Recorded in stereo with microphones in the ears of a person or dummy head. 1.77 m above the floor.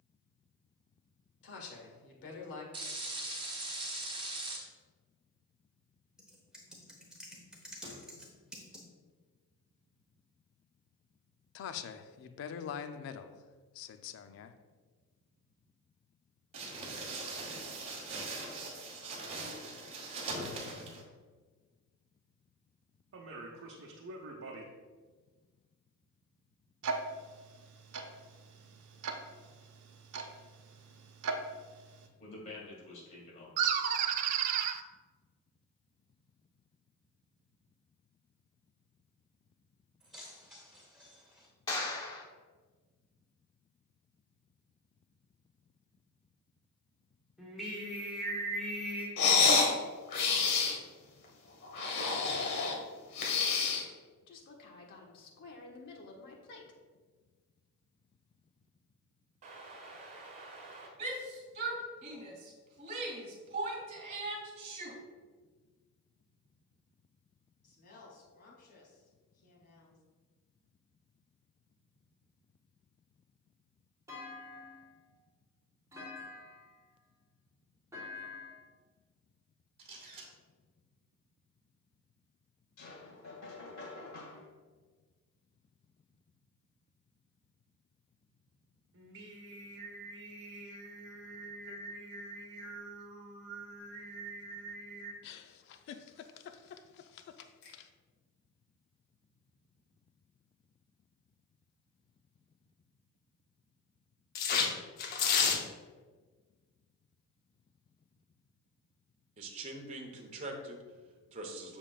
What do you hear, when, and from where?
1.4 s a man speaking: 70° left (ahead or behind), 1.7 m
2.7 s frying: 30° right (ahead or behind), 1.4 m
6.2 s typing on a keyboard: 5° right (ahead or behind), 0.9 m
7.8 s a drawer: 30° right (ahead or behind), 1.9 m
11.6 s a man speaking: 70° left (ahead or behind), 0.6 m
16.5 s crumpling: 35° right (ahead or behind), 1.7 m
23.1 s a man speaking: 70° right (ahead or behind), 0.8 m
26.8 s ticking: 80° right, 0.7 m
32.2 s a man speaking: 40° left (ahead or behind), 3 m
33.6 s laughter: 40° right (ahead or behind), 0.5 m
40.0 s keys jangling: 5° right (ahead or behind), 2.0 m
41.7 s a clap: 25° left (ahead or behind), 1.0 m
47.4 s singing: centre (ahead or behind), 1.7 m
49.2 s breathing: 55° left (ahead or behind), 1.3 m
54.3 s a woman speaking: 55° left (ahead or behind), 1.3 m
59.4 s an explosion: 50° right (ahead or behind), 1.1 m
61.0 s a shout: 35° right (ahead or behind), 3 m
67.6 s a woman speaking: 50° left (ahead or behind), 3 m
74.1 s a clunk: 15° right (ahead or behind), 2.5 m
79.8 s a camera shutter: 35° right (ahead or behind), 1.8 m
82.8 s knocking: 80° left, 2 m
88.9 s singing: 65° right (ahead or behind), 1.2 m
95.2 s a giggle: 60° left (ahead or behind), 0.5 m
97.6 s a finger snap: 75° left (ahead or behind), 2.5 m
104.3 s tearing paper: 55° left (ahead or behind), 0.9 m
109.4 s a man speaking: 40° right (ahead or behind), 1.0 m